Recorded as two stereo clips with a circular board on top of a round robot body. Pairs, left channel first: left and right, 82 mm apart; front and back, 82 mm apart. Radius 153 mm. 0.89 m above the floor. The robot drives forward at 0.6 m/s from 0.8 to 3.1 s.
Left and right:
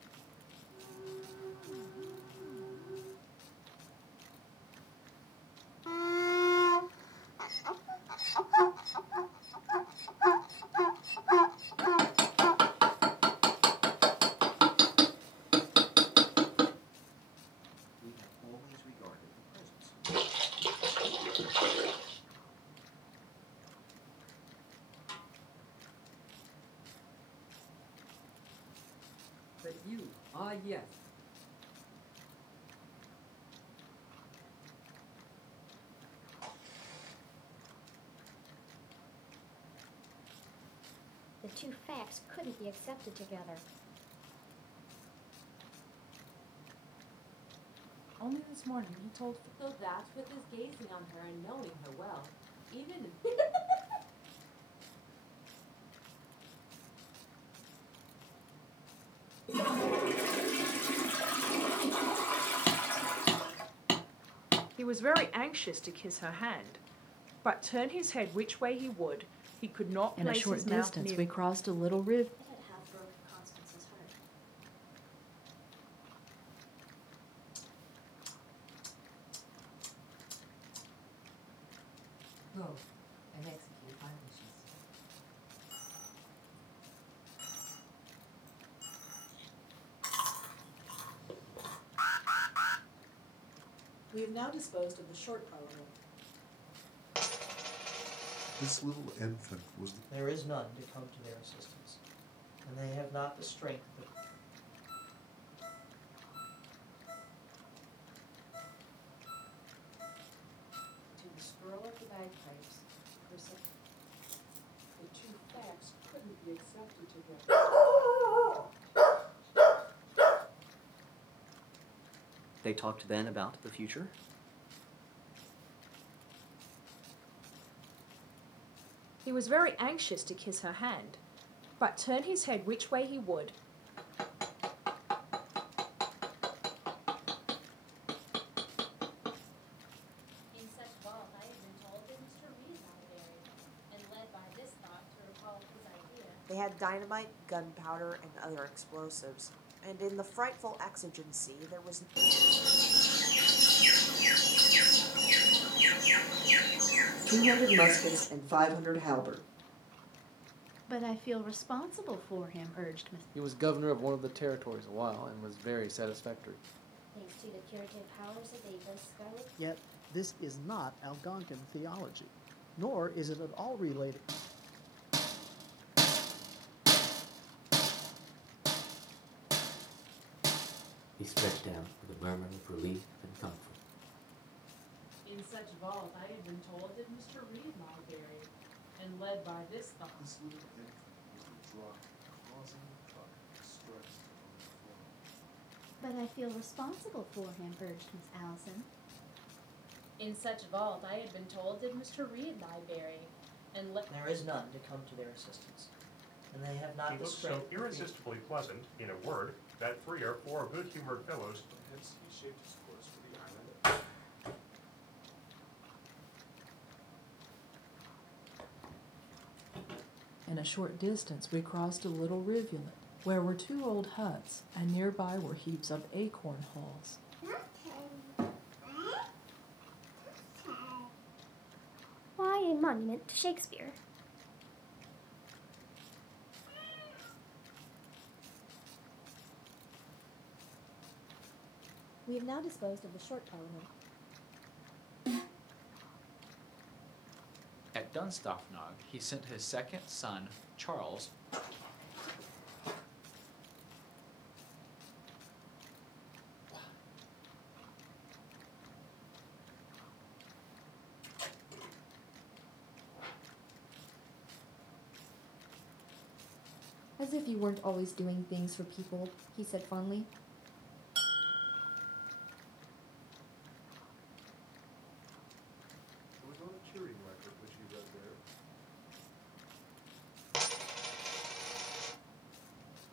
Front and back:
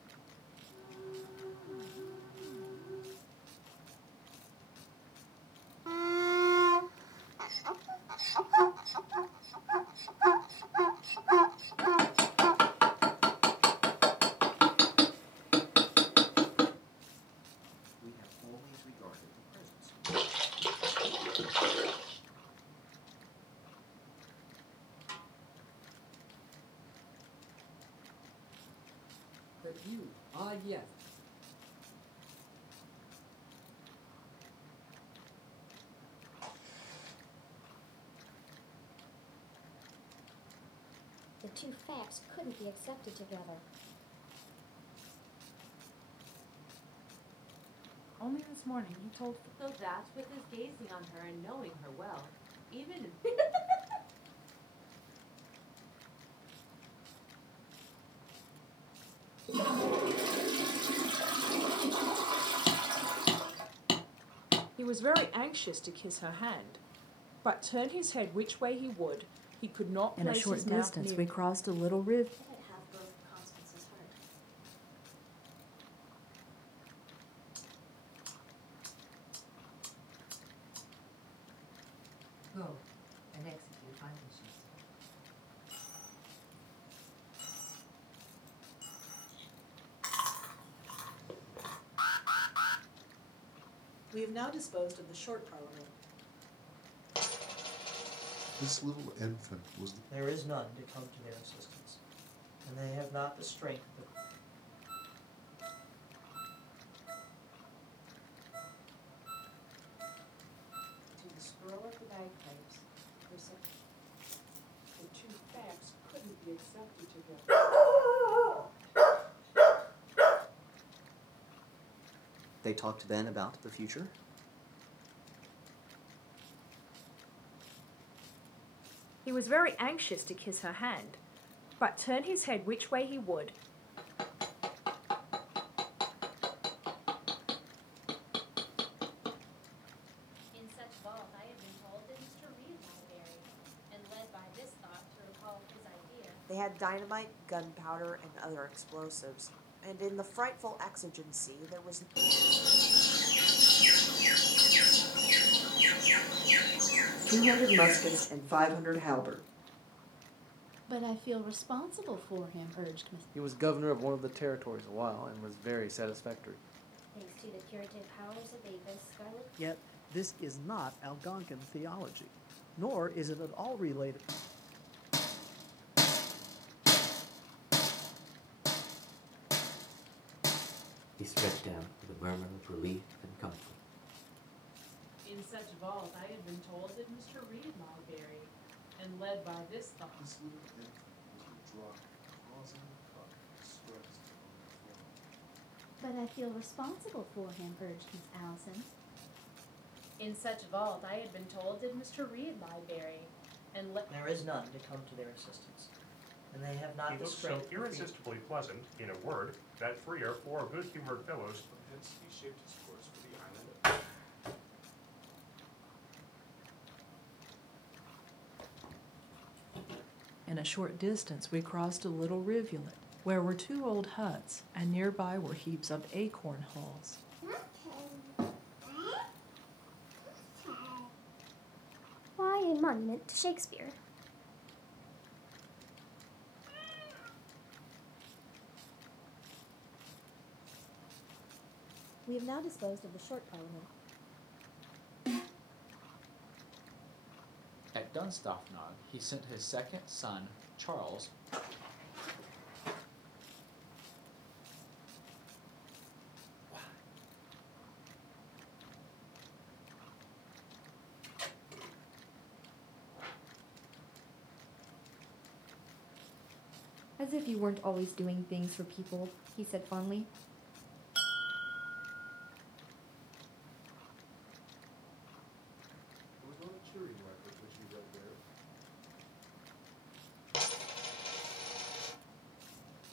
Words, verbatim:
But you, ah yes. The two facts couldn't be accepted together. Only this morning he told... So that's what is gazing on her and knowing her well. Even... He was very anxious to kiss her hand, but turn his head which way he would, he could not place his mouth near. In a short distance we crossed a little river. Let it have both Constance's heart. Go and execute my wishes. We have now disposed of the short parliament. This little infant was the... There is none to come to their assistance, and they have not the strength of the... To the skirl of the bagpipes, the two facts couldn't be accepted together. They talked then about the future. He was very anxious to kiss her hand, but turn his head which way he would. In such vault I have been told that Mister Reed now buried, and led by this thought to recall his idea. They had dynamite, gunpowder, and other explosives. And in the frightful exigency, there was... two hundred muskets and five hundred halberd. But I feel responsible for him, urged Miss... He was governor of one of the territories a while, and was very satisfactory. Thanks to the curative powers of Avis, Scarlet. Yet, this is not Algonquin theology, nor is it at all related... He stretched out with a murmur of relief and comfort. In such vault I had been told that Mister Reed lie buried, and led by this thought. This little infant was the drug causing the cup stretched on the floor. But I feel responsible for him, urged Miss Allison. In such vault I had been told that Mister Reed lie buried, and let... There is none to come to their assistance, and they have not he the strength... He looks so irresistibly pleasant, in a word, that three or four good-humored fellows... Hence he shaped his course to the island. In a short distance we crossed a little rivulet, where were two old huts, and nearby were heaps of acorn hulls. Why a monument to Shakespeare? We have now disposed of the short parliament. At Dunstaffnage, he sent his second son, Charles, As if you weren't always doing things for people, he said fondly. Cheering record which you read there.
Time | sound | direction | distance
5.9 | a shout | 135° left | 0.6 m
11.8 | hammering | 70° right | 2.5 m
18.0 | a man speaking | 50° left | 2.5 m
20.0 | a splash | 95° right | 1.1 m
25.1 | a snare drum | 125° left | 3 m
29.6 | a man speaking | 155° left | 1.5 m
36.4 | a crack | 125° right | 3 m
41.4 | a woman speaking | 15° left | 1.3 m
48.2 | a woman speaking | 70° right | 1.2 m
49.6 | a woman speaking | 105° left | 2.5 m
53.2 | a giggle | 75° left | 3.5 m
59.5 | a toilet flushing | 155° left | 1.7 m
62.7 | hammering | 20° left | 0.8 m
64.8 | a man speaking | 165° right | 0.9 m
70.2 | a woman speaking | 25° left | 0.8 m
72.4 | a woman speaking | 125° right | 3 m
77.5 | ticking | 105° left | 0.6 m
82.5 | a woman speaking | 105° left | 5 m
85.7 | a dropped coin | 35° left | 1.6 m
90.0 | chewing | 75° left | 0.9 m
92.0 | an alarm | 35° left | 0.6 m
94.1 | a woman speaking | 85° left | 3 m
97.2 | a dropped coin | 15° left | 0.7 m
98.6 | a man speaking | 145° left | 1.4 m
100.1 | a man speaking | 125° left | 3 m
104.1 | a ringtone | 110° left | 3 m
111.1 | a woman speaking | 125° left | 3 m
113.6 | scissors | 80° right | 2.5 m
115.0 | a woman speaking | 110° left | 3.5 m
117.5 | a dog barking | 70° left | 5 m
122.6 | a man speaking | 150° right | 1.0 m
129.3 | a man speaking | 65° right | 0.8 m
134.0 | hammering | 35° left | 0.7 m
140.5 | a woman speaking | 90° left | 4 m
146.5 | a woman speaking | 135° right | 1.0 m
152.2 | a bird | 45° left | 1.1 m
157.3 | a woman speaking | 110° right | 2.5 m
160.9 | a woman speaking | 165° left | 1.0 m
163.3 | a man speaking | 125° right | 0.9 m
167.1 | a woman speaking | 75° right | 2 m
169.6 | a man speaking | 55° left | 0.5 m
174.3 | a rattle | 50° right | 1.1 m
181.2 | a man speaking | 55° left | 3 m
185.2 | a woman speaking | 100° left | 3.5 m
190.2 | a man speaking | 135° right | 2.5 m
196.0 | a woman speaking | 50° left | 1.0 m
200.2 | a woman speaking | 65° right | 1.9 m
204.1 | a man speaking | 115° right | 2 m
207.1 | a man speaking | 120° left | 3 m
211.7 | a man speaking | 100° left | 4.5 m
213.8 | a door slam | 100° left | 5 m
218.6 | a squeak | 15° right | 1.1 m
220.5 | a woman speaking | 95° left | 1.1 m
227.4 | a child speaking | 140° right | 1.6 m
232.4 | a woman speaking | 35° left | 0.9 m
236.6 | a cat meowing | 100° left | 1.2 m
242.3 | a woman speaking | 50° left | 0.5 m
245.3 | a snare drum | 100° right | 2.5 m
247.9 | a man speaking | straight behind | 1.4 m
251.5 | footsteps | 100° left | 4.5 m
256.7 | whispering | 110° left | 0.7 m
261.2 | tape being pulled | 100° left | 5 m
263.1 | a whoosh | 115° left | 3.5 m
267.2 | a woman speaking | 105° left | 1.0 m
271.1 | a bell | 100° right | 1.2 m
276.4 | a man speaking | 155° right | 2.5 m
280.5 | a dropped coin | 5° left | 1.3 m